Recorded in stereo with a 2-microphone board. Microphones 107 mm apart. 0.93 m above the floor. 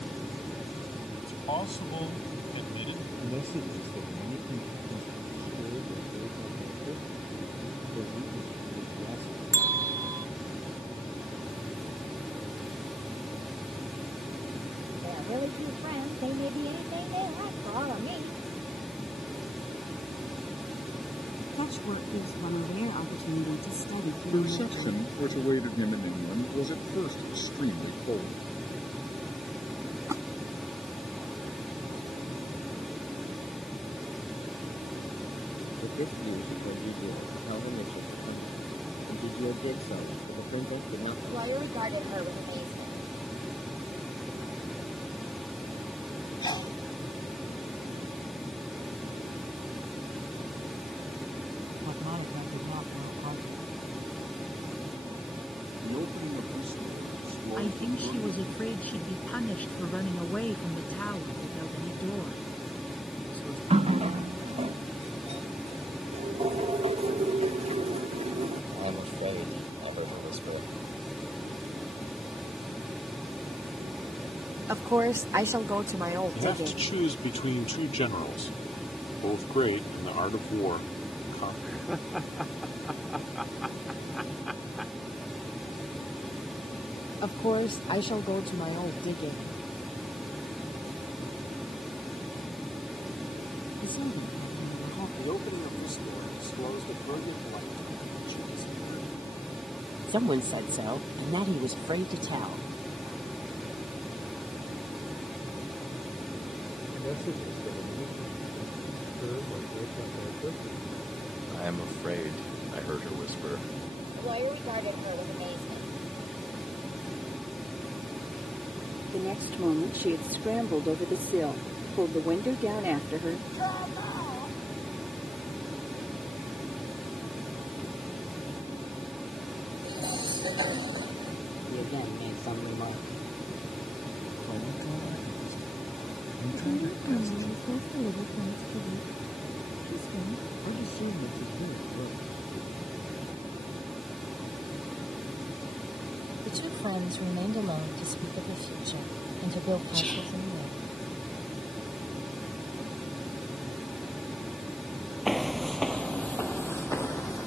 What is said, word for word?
It's possible, admitted. Message is that many people can share their vertical market because we can create glasses. There are very few friends. They may be anything they like for all of me. Patchwork gives one a rare opportunity to study. The reception for to awaited him in England was at first extremely cold. The fifth use is unusual to tell the mission to come. And Gigio did so, but the princess did not. Dwyer regarded her with amazement. I think she was afraid she'd be punished for running away from the tower without any door. I'm afraid, I heard her whisper. Of course, I shall go to my old digging. You have to choose between two generals, both great in the art of war. Of course, I shall go to my old digging. The opening of this door disclosed a brilliant light. Someone said so, and that he was afraid to tell. I am afraid, I heard her whisper. The lawyer regarded her with amazement. The next moment, she had scrambled over the sill, pulled the window down after her. He again made some remark. The two friends remained alone to speak of the future and to build castles in the air.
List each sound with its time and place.
1.1 s a man speaking: 55° left (ahead or behind)
3.2 s a man speaking: 20° right (ahead or behind)
9.5 s a bell: 35° right (ahead or behind)
15.0 s a woman speaking: 60° right (ahead or behind)
21.6 s a woman speaking: 70° left (ahead or behind)
24.3 s a man speaking: 40° left (ahead or behind)
30.1 s a splash: 30° right (ahead or behind)
35.8 s a man speaking: 80° left
41.2 s a woman speaking: 45° right (ahead or behind)
46.4 s a sneeze: 45° left (ahead or behind)
51.8 s a man speaking: 85° right
55.8 s a man speaking: 60° right (ahead or behind)
57.6 s a man speaking: 15° left (ahead or behind)
63.7 s a running tap: 75° right (ahead or behind)
68.7 s a man speaking: 80° right
74.7 s a woman speaking: 25° right (ahead or behind)
76.3 s a man speaking: 75° left (ahead or behind)
81.6 s laughter: centre (ahead or behind)
87.2 s a woman speaking: 55° left (ahead or behind)
93.8 s a woman speaking: 50° left (ahead or behind)
95.2 s a man speaking: 55° left (ahead or behind)
100.1 s a woman speaking: 45° right (ahead or behind)
106.9 s a man speaking: 20° left (ahead or behind)
111.5 s a man speaking: 15° right (ahead or behind)
114.2 s a woman speaking: 65° right (ahead or behind)
119.1 s a woman speaking: 15° right (ahead or behind)
123.5 s a shout: 35° left (ahead or behind)
129.8 s dishes clattering: 45° right (ahead or behind)
131.7 s a man speaking: 75° left (ahead or behind)
134.4 s a man speaking: 30° left (ahead or behind)
136.5 s a woman speaking: 20° left (ahead or behind)
140.6 s a man speaking: 70° left (ahead or behind)
146.4 s a woman speaking: 45° right (ahead or behind)
149.9 s whispering: 10° left (ahead or behind)
155.3 s footsteps: 5° right (ahead or behind); by 157.5 s 30° left (ahead or behind)